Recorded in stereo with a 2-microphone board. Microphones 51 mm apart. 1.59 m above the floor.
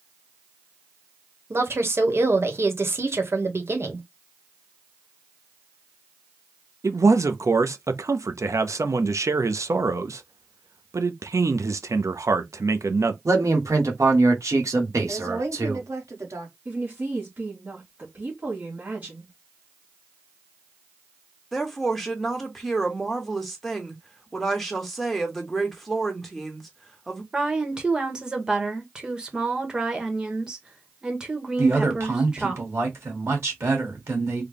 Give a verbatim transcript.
Loved her so ill that he has deceived her from the beginning. It was, of course, a comfort to have someone to share his sorrows, but it pained his tender heart to make another. Let me imprint upon your cheeks a baser or two. Neglected the dark, even if these be not the people you imagine. Therefore should not appear a marvelous thing what I shall say of the great Florentines, of rye and two ounces of butter, two small dry onions, and two green peppers. The other pond people like them much better than they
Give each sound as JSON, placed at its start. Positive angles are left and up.
{"t": 1.5, "sound": "a woman speaking", "side_deg": -55, "distance_m": 1.1}
{"t": 6.8, "sound": "a man speaking", "side_deg": -80, "distance_m": 0.6}
{"t": 13.2, "sound": "a man speaking", "side_deg": -85, "distance_m": 1.2}
{"t": 15.1, "sound": "a woman speaking", "side_deg": -70, "distance_m": 1.5}
{"t": 16.6, "sound": "a woman speaking", "side_deg": -35, "distance_m": 1.9}
{"t": 21.5, "sound": "a woman speaking", "side_deg": 5, "distance_m": 1.2}
{"t": 27.3, "sound": "a woman speaking", "side_deg": -15, "distance_m": 1.1}
{"t": 31.6, "sound": "a woman speaking", "side_deg": -55, "distance_m": 2.0}